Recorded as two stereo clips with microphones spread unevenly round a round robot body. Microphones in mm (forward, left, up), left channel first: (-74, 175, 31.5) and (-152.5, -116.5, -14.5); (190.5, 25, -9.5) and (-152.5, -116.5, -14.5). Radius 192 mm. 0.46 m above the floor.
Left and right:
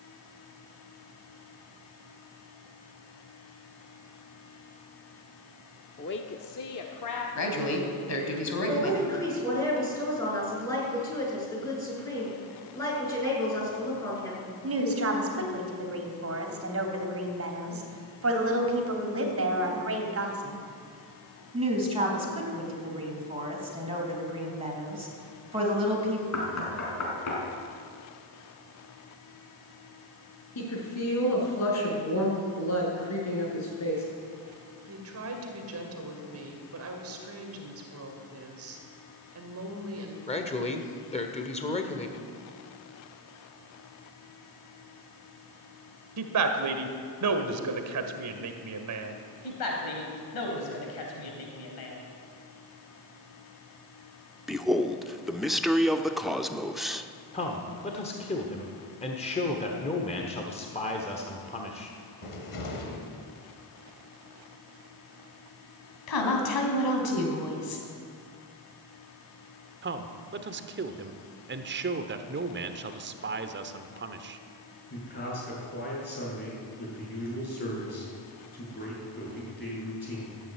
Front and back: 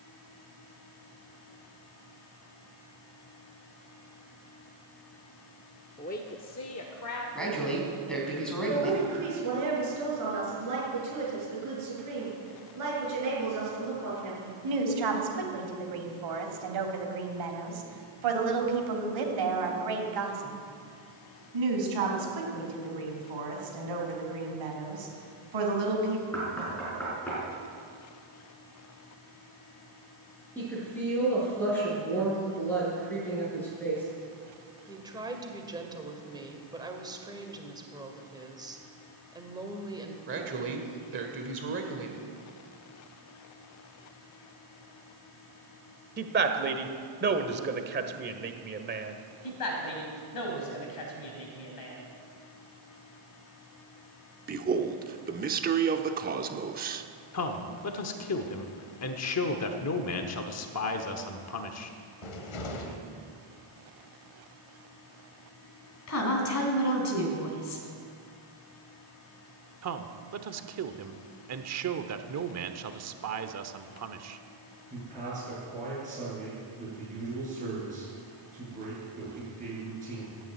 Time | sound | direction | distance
6.0 | a woman speaking | 60° left | 0.7 m
7.3 | a man speaking | 110° left | 3.5 m
8.7 | a woman speaking | 155° left | 6.5 m
14.6 | a woman speaking | 140° right | 3 m
21.5 | a woman speaking | 175° right | 4.5 m
26.3 | knocking | 110° left | 5 m
30.6 | a woman speaking | 110° left | 5 m
34.9 | a woman speaking | 80° right | 2 m
40.3 | a man speaking | 145° left | 1.5 m
46.2 | a man speaking | 95° right | 1.4 m
49.4 | a man speaking | 60° left | 3.5 m
54.5 | a man speaking | 175° right | 0.7 m
57.3 | a man speaking | straight ahead | 1.0 m
62.2 | a cupboard door | 35° left | 1.7 m
66.1 | a woman speaking | 75° left | 3 m
69.8 | a man speaking | 130° right | 0.9 m
74.9 | a man speaking | 130° left | 6.5 m